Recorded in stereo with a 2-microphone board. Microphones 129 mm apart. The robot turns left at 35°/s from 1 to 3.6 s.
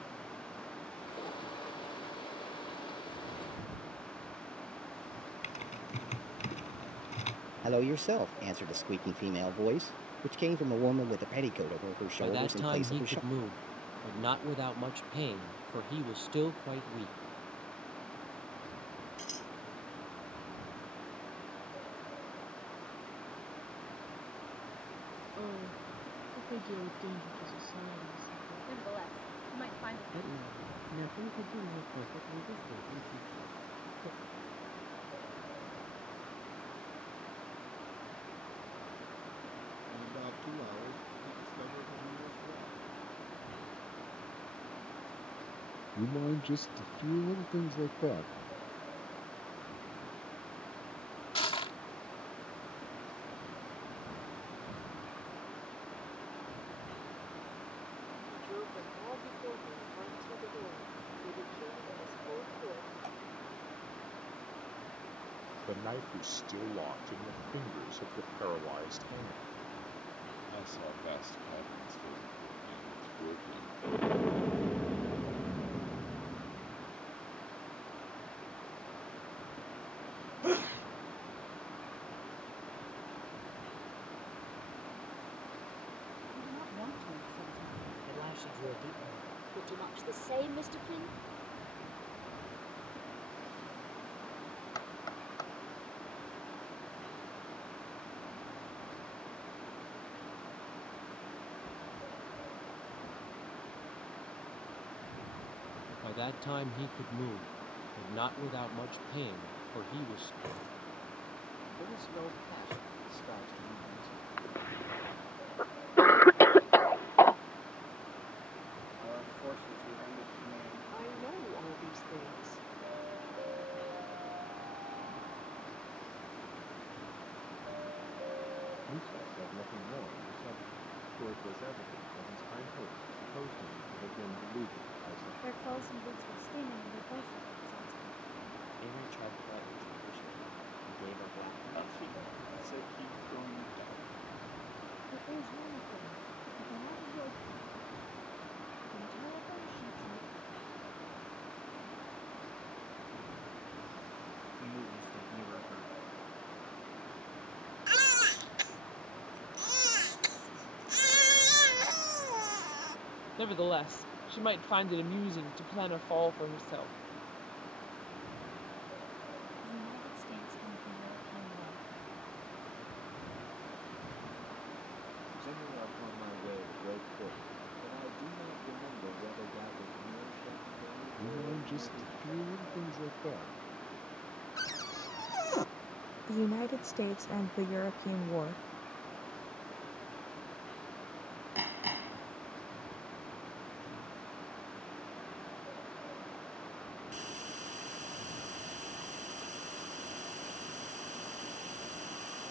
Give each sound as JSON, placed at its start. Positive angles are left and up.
{"t": 5.4, "sound": "typing on a keyboard", "side_deg": 70}
{"t": 7.6, "sound": "a man speaking", "side_deg": -80}
{"t": 12.2, "sound": "a man speaking", "side_deg": -45}
{"t": 19.2, "sound": "scissors", "side_deg": 80}
{"t": 25.4, "sound": "a woman speaking", "side_deg": -40}
{"t": 28.7, "sound": "a woman speaking", "side_deg": 15}
{"t": 30.1, "sound": "a woman speaking", "side_deg": -85}
{"t": 39.9, "sound": "a man speaking", "side_deg": -70}
{"t": 46.0, "sound": "a man speaking", "side_deg": 50}
{"t": 51.4, "sound": "crushing", "side_deg": 45}
{"t": 58.3, "sound": "a woman speaking", "side_deg": -10}
{"t": 63.0, "sound": "dripping", "side_deg": -60}
{"t": 65.7, "sound": "a man speaking", "side_deg": -30}
{"t": 70.5, "sound": "a man speaking", "side_deg": 85}
{"t": 73.8, "sound": "an explosion", "side_deg": 10}
{"t": 80.4, "sound": "a sneeze", "side_deg": -15}
{"t": 86.3, "sound": "a woman speaking", "side_deg": -40}
{"t": 88.1, "sound": "a man speaking", "side_deg": -50}
{"t": 89.5, "sound": "a woman speaking", "side_deg": -55}
{"t": 94.8, "sound": "knocking", "side_deg": 30}
{"t": 101.6, "sound": "a thud", "side_deg": 75}
{"t": 106.0, "sound": "a man speaking", "side_deg": 40}
{"t": 110.4, "sound": "a door slam", "side_deg": -20}
{"t": 111.8, "sound": "a man speaking", "side_deg": 40}
{"t": 114.4, "sound": "a cough", "side_deg": 20}
{"t": 119.0, "sound": "a man speaking", "side_deg": -15}
{"t": 120.9, "sound": "a woman speaking", "side_deg": 5}
{"t": 122.8, "sound": "an alarm", "side_deg": -70}
{"t": 128.9, "sound": "a man speaking", "side_deg": 5}
{"t": 135.4, "sound": "a woman speaking", "side_deg": 15}
{"t": 138.8, "sound": "a man speaking", "side_deg": 65}
{"t": 141.6, "sound": "a man speaking", "side_deg": 60}
{"t": 145.1, "sound": "a woman speaking", "side_deg": 50}
{"t": 154.6, "sound": "a man speaking", "side_deg": -10}
{"t": 157.9, "sound": "a baby crying", "side_deg": -35}
{"t": 163.4, "sound": "a woman speaking", "side_deg": 45}
{"t": 169.6, "sound": "a woman speaking", "side_deg": -55}
{"t": 175.4, "sound": "a man speaking", "side_deg": -50}
{"t": 181.2, "sound": "a man speaking", "side_deg": 0}
{"t": 184.6, "sound": "a cupboard door", "side_deg": 25}
{"t": 186.3, "sound": "a woman speaking", "side_deg": 25}
{"t": 191.6, "sound": "hammering", "side_deg": -15}
{"t": 197.1, "sound": "a hiss", "side_deg": -85}